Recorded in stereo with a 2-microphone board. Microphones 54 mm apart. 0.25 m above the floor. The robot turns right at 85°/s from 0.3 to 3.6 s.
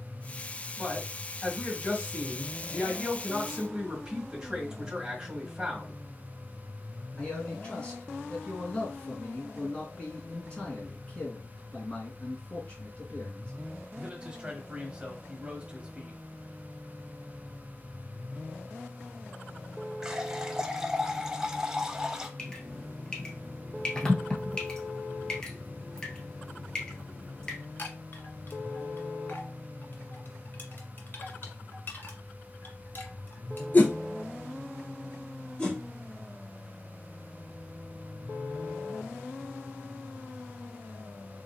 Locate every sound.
0.8 s a man speaking: 30° right, 1.7 m; by 5.9 s 150° right, 1.7 m
7.2 s a man speaking: 20° left (ahead or behind), 2.5 m
13.9 s a man speaking: 20° right (ahead or behind), 1.0 m
20.0 s a running tap: 15° right (ahead or behind), 0.7 m
22.4 s dripping: 15° left (ahead or behind), 1.3 m
27.8 s a chime: 45° left (ahead or behind), 1.2 m
33.7 s a whoosh: 35° left (ahead or behind), 0.8 m
35.6 s a whoosh: 15° left (ahead or behind), 2.5 m